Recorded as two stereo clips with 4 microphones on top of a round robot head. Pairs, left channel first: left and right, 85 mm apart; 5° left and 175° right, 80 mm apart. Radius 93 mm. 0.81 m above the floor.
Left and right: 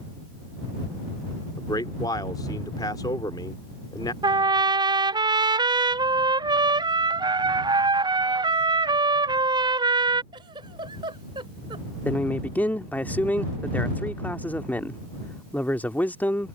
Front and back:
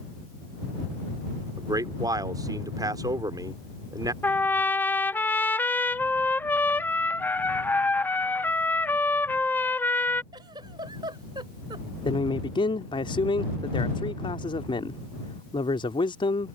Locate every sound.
1.6 s a man speaking: 140° left
4.2 s a trumpet: 65° right
10.3 s a giggle: 130° right
12.1 s a man speaking: 20° left